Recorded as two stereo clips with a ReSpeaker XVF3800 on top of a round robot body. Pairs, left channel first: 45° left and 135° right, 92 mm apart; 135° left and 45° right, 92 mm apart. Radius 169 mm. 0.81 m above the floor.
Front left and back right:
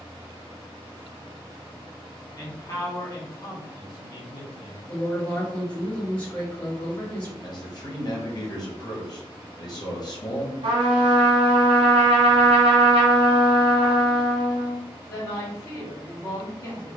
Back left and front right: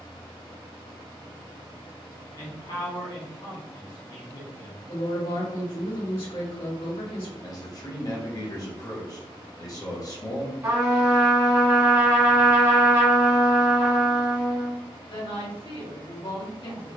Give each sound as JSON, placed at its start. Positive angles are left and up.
{"t": 2.4, "sound": "a man speaking", "azimuth_deg": 95, "distance_m": 1.6}
{"t": 4.9, "sound": "a woman speaking", "azimuth_deg": 110, "distance_m": 1.6}
{"t": 7.4, "sound": "a man speaking", "azimuth_deg": 90, "distance_m": 1.3}
{"t": 10.6, "sound": "a trumpet", "azimuth_deg": -105, "distance_m": 0.5}
{"t": 15.1, "sound": "a woman speaking", "azimuth_deg": 100, "distance_m": 1.5}